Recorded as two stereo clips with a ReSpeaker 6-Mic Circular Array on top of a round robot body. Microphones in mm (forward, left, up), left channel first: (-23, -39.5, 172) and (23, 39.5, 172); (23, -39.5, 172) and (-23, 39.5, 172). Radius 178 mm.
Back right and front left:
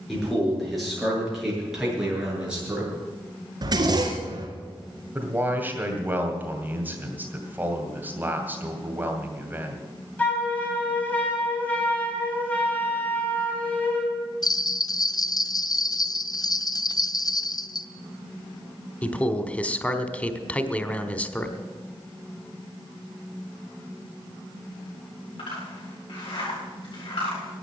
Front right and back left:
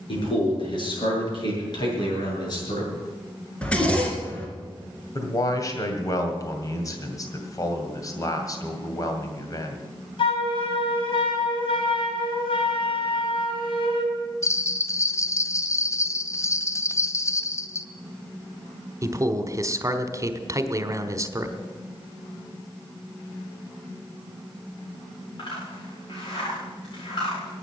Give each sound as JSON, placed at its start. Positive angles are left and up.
{"t": 0.1, "sound": "a man speaking", "azimuth_deg": -35, "distance_m": 7.5}
{"t": 3.6, "sound": "a zipper", "azimuth_deg": 15, "distance_m": 2.0}
{"t": 5.2, "sound": "a man speaking", "azimuth_deg": -10, "distance_m": 2.5}
{"t": 10.2, "sound": "a flute", "azimuth_deg": -45, "distance_m": 3.5}
{"t": 14.4, "sound": "a bell", "azimuth_deg": -105, "distance_m": 1.1}
{"t": 19.0, "sound": "a man speaking", "azimuth_deg": 165, "distance_m": 1.6}
{"t": 25.4, "sound": "a zipper", "azimuth_deg": -95, "distance_m": 8.5}